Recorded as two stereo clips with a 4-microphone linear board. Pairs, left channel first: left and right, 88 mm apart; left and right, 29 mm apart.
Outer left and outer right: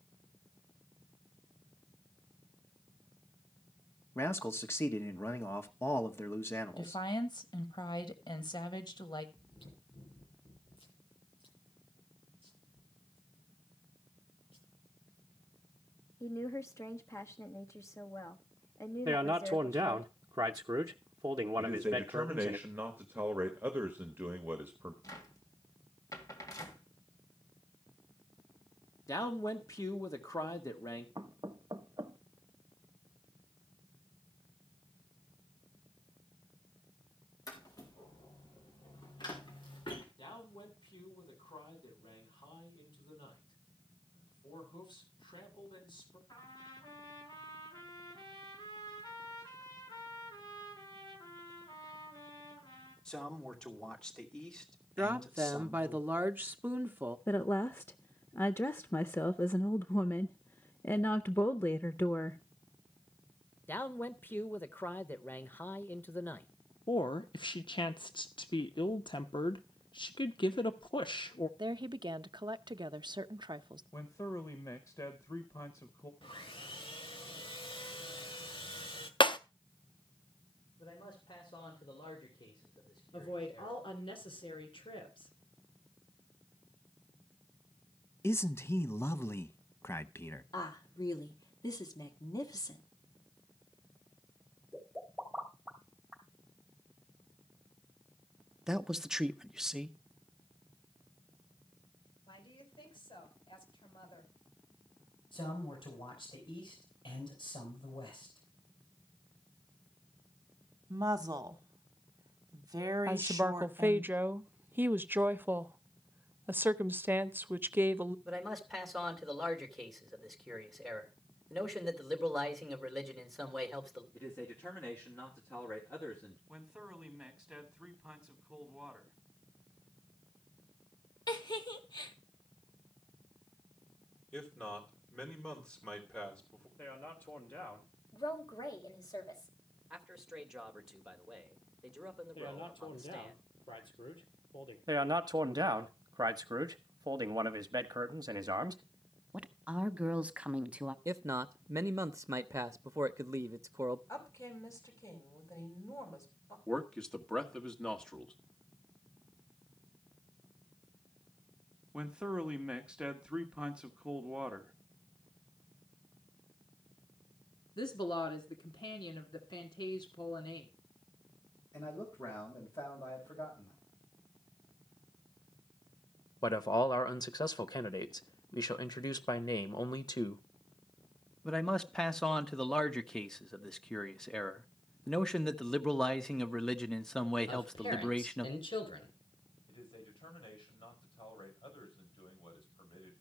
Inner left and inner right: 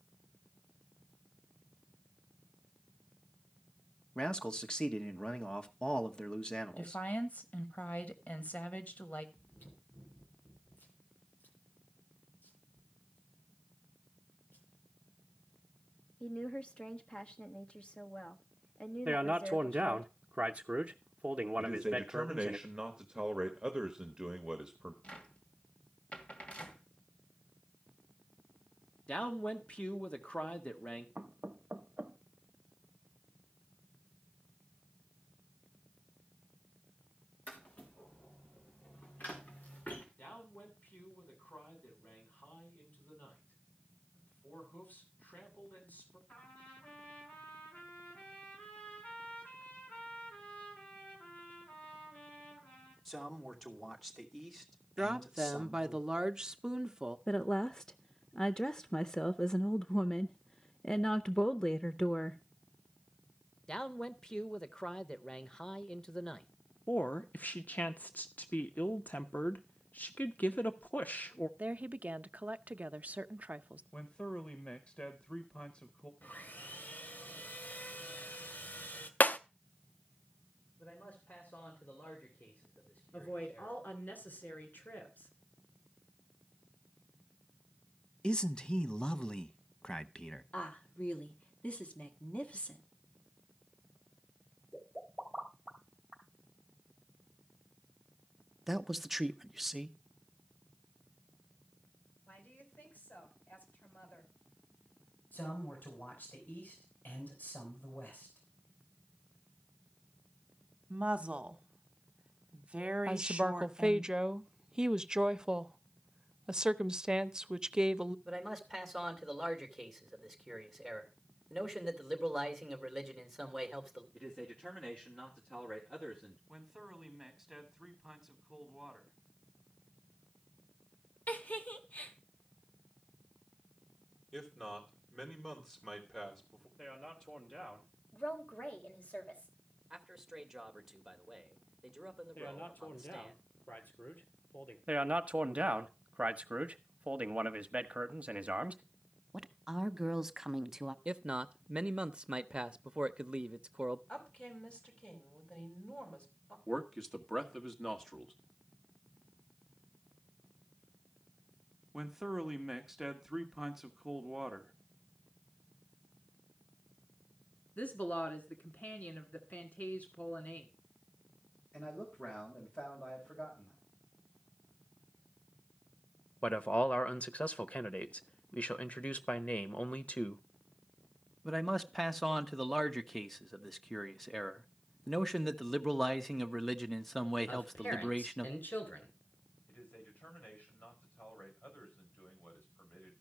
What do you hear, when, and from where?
4.2 s a man speaking: 30° left (ahead or behind), 1.3 m
6.8 s a woman speaking: 55° left (ahead or behind), 1.4 m
9.4 s chewing: 85° left, 10 m
16.2 s a woman speaking: 35° left (ahead or behind), 1.5 m
19.1 s a man speaking: 35° right (ahead or behind), 0.8 m
21.6 s a man speaking: 25° right (ahead or behind), 1.3 m
25.0 s a cupboard door: 40° left (ahead or behind), 1.8 m
29.1 s a man speaking: 40° left (ahead or behind), 1.7 m
31.1 s knocking: 50° right (ahead or behind), 0.9 m
37.5 s footsteps: 45° left (ahead or behind), 3.5 m; by 40.0 s 65° left (ahead or behind), 4 m
40.2 s a man speaking: 65° left (ahead or behind), 8 m
46.3 s a trumpet: 50° left (ahead or behind), 4.5 m
53.0 s a man speaking: 10° left (ahead or behind), 2.5 m
55.0 s a woman speaking: 20° right (ahead or behind), 0.7 m
57.3 s a woman speaking: 25° left (ahead or behind), 0.5 m
63.7 s a man speaking: 25° left (ahead or behind), 0.8 m
66.9 s a woman speaking: 65° left (ahead or behind), 0.8 m
71.6 s a woman speaking: 60° right (ahead or behind), 0.6 m
73.9 s a man speaking: 40° left (ahead or behind), 1.0 m
76.2 s sawing: 80° left, 1.4 m
79.2 s breaking glass: 65° left (ahead or behind), 0.6 m
80.8 s a man speaking: 70° left (ahead or behind), 3 m
83.1 s a woman speaking: 80° left, 3 m
88.2 s a man speaking: 30° left (ahead or behind), 0.7 m
90.5 s a woman speaking: 45° left (ahead or behind), 1.6 m
94.7 s a pop: 5° right (ahead or behind), 3 m
98.7 s a man speaking: 5° right (ahead or behind), 0.7 m
102.3 s a woman speaking: 70° left (ahead or behind), 5 m
105.3 s a man speaking: 75° left (ahead or behind), 4.5 m
110.9 s a woman speaking: 45° right (ahead or behind), 1.1 m
113.1 s a woman speaking: 25° right (ahead or behind), 0.6 m
118.2 s a man speaking: centre (ahead or behind), 2.5 m
124.1 s a man speaking: 25° left (ahead or behind), 3 m
126.5 s a man speaking: 5° right (ahead or behind), 3.5 m
131.3 s a giggle: 55° left (ahead or behind), 1.3 m
134.3 s a man speaking: 10° left (ahead or behind), 4 m
136.8 s a man speaking: 20° left (ahead or behind), 3 m
138.1 s a woman speaking: 50° left (ahead or behind), 3 m
139.9 s a man speaking: 5° right (ahead or behind), 2 m
142.3 s a man speaking: 75° left (ahead or behind), 2.5 m
144.9 s a man speaking: 50° right (ahead or behind), 1.0 m
149.3 s a woman speaking: 15° right (ahead or behind), 0.8 m
151.1 s a man speaking: 35° right (ahead or behind), 0.5 m
154.1 s a woman speaking: 35° left (ahead or behind), 5.5 m
156.7 s a man speaking: 5° left (ahead or behind), 1.8 m
161.9 s a man speaking: 10° right (ahead or behind), 1.2 m
167.8 s a woman speaking: 70° left (ahead or behind), 1.5 m
171.7 s a man speaking: 45° left (ahead or behind), 4 m
176.4 s a man speaking: 50° left (ahead or behind), 0.9 m
181.4 s a man speaking: 5° left (ahead or behind), 0.8 m
187.5 s a man speaking: 85° left, 3.5 m
189.7 s a man speaking: 75° left (ahead or behind), 5.5 m